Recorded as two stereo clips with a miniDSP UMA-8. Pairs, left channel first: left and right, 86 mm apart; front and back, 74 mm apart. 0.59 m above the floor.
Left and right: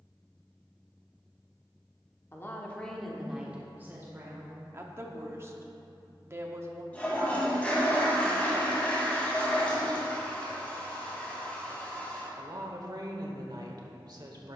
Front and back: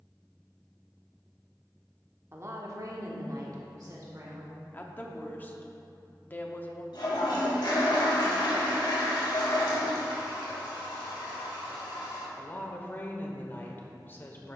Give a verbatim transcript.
A lot of rain in the night, says Brown. At the worst, there was one. A lot of rain in the night, says Brown.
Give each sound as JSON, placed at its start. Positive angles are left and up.
{"t": 2.3, "sound": "a woman speaking", "azimuth_deg": 140, "distance_m": 1.4}
{"t": 4.7, "sound": "a woman speaking", "azimuth_deg": -50, "distance_m": 1.1}
{"t": 6.9, "sound": "a toilet flushing", "azimuth_deg": 15, "distance_m": 3.0}
{"t": 12.4, "sound": "a woman speaking", "azimuth_deg": -60, "distance_m": 1.6}